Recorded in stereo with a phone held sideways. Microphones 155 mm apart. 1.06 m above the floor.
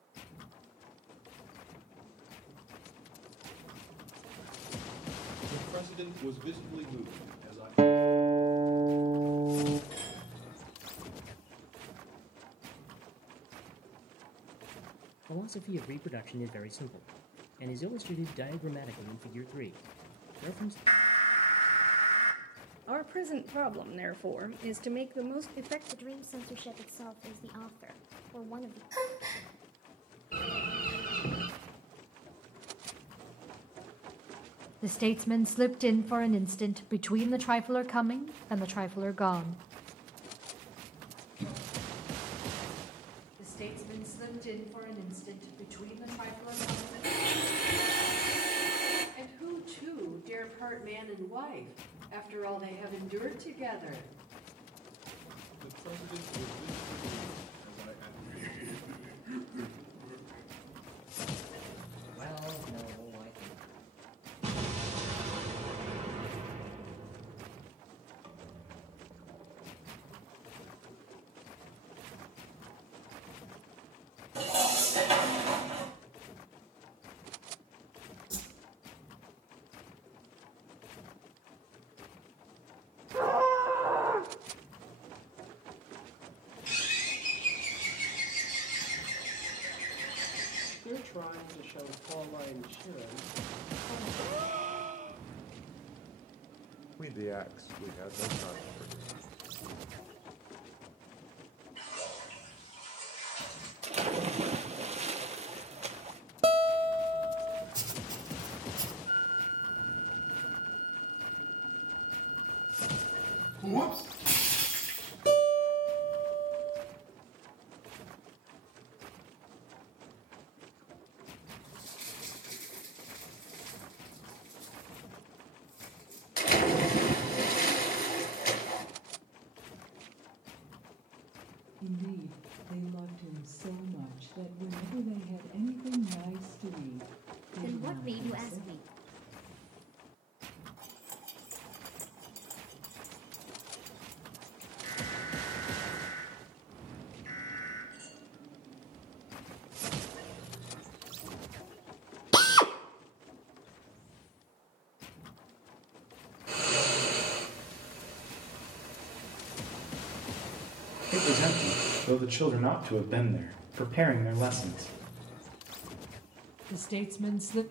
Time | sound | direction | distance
5.5 | a man speaking | 60° right (ahead or behind) | 1.2 m
7.8 | a guitar | 45° right (ahead or behind) | 0.7 m
9.9 | a clink | 40° right (ahead or behind) | 7 m
15.3 | a man speaking | 80° left | 0.5 m
20.9 | an alarm | 40° left (ahead or behind) | 0.9 m
22.9 | a woman speaking | 60° right (ahead or behind) | 0.5 m
25.9 | a woman speaking | 10° left (ahead or behind) | 0.9 m
28.9 | a gasp | 25° right (ahead or behind) | 1.4 m
30.3 | a bird | 60° left (ahead or behind) | 1.5 m
34.8 | a woman speaking | 5° left (ahead or behind) | 0.5 m
41.4 | a cough | 5° right (ahead or behind) | 9.5 m
43.4 | a woman speaking | 15° left (ahead or behind) | 6.5 m
47.0 | a blender | 70° left (ahead or behind) | 1.5 m
49.1 | a woman speaking | 65° right (ahead or behind) | 2.5 m
55.6 | a man speaking | 35° left (ahead or behind) | 2.5 m
58.2 | laughter | 65° right (ahead or behind) | 2 m
62.1 | a man speaking | centre (ahead or behind) | 6.5 m
64.4 | an explosion | 45° right (ahead or behind) | 1.4 m
68.2 | a squeak | 35° right (ahead or behind) | 1.0 m
74.3 | dishes clattering | 40° right (ahead or behind) | 1.7 m
78.3 | a whoosh | 30° right (ahead or behind) | 2.5 m
83.1 | a scream | 15° right (ahead or behind) | 1.2 m
86.7 | a bird | 55° left (ahead or behind) | 2 m
90.8 | a woman speaking | 45° left (ahead or behind) | 1.4 m
94.2 | a gasp | 50° right (ahead or behind) | 0.5 m
97.0 | a man speaking | 20° left (ahead or behind) | 0.6 m
101.8 | a splash | 45° left (ahead or behind) | 4 m
103.8 | a splash | 45° right (ahead or behind) | 0.6 m
106.4 | a guitar | 35° right (ahead or behind) | 0.6 m
107.7 | writing | 25° right (ahead or behind) | 0.6 m
109.1 | a flute | 60° left (ahead or behind) | 0.5 m
113.6 | breaking glass | 10° left (ahead or behind) | 3.5 m
115.2 | a guitar | 70° left (ahead or behind) | 3 m
121.6 | crumpling | 50° right (ahead or behind) | 6 m
126.4 | a splash | 70° left (ahead or behind) | 1.8 m
131.8 | a woman speaking | 45° right (ahead or behind) | 1.2 m
137.6 | a woman speaking | 60° right (ahead or behind) | 0.6 m
140.8 | cutlery clinking | 20° right (ahead or behind) | 1.1 m
144.8 | an alarm | 55° right (ahead or behind) | 8 m
147.9 | a clink | 15° right (ahead or behind) | 7.5 m
152.3 | a drill | 25° left (ahead or behind) | 0.5 m
156.5 | snoring | 85° right | 3 m
161.1 | a man speaking | 70° right (ahead or behind) | 2.0 m
166.7 | a woman speaking | 40° left (ahead or behind) | 0.7 m